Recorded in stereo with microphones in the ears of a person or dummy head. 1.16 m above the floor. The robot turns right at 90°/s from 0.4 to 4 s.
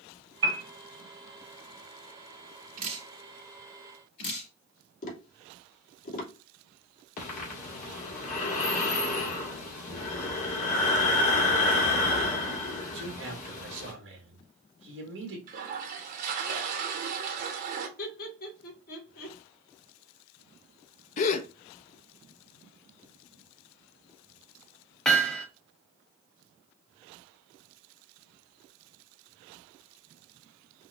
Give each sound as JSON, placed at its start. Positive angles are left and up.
{"t": 0.4, "sound": "a piano", "side_deg": -25, "distance_m": 1.2}
{"t": 2.8, "sound": "dripping", "side_deg": -40, "distance_m": 3.0}
{"t": 5.0, "sound": "tapping", "side_deg": 50, "distance_m": 1.8}
{"t": 7.2, "sound": "breathing", "side_deg": 50, "distance_m": 2.0}
{"t": 12.9, "sound": "a man speaking", "side_deg": -60, "distance_m": 1.4}
{"t": 15.5, "sound": "a toilet flushing", "side_deg": -50, "distance_m": 0.8}
{"t": 18.0, "sound": "laughter", "side_deg": 55, "distance_m": 2.0}
{"t": 21.2, "sound": "a gasp", "side_deg": 45, "distance_m": 0.6}
{"t": 25.1, "sound": "hammering", "side_deg": 5, "distance_m": 0.9}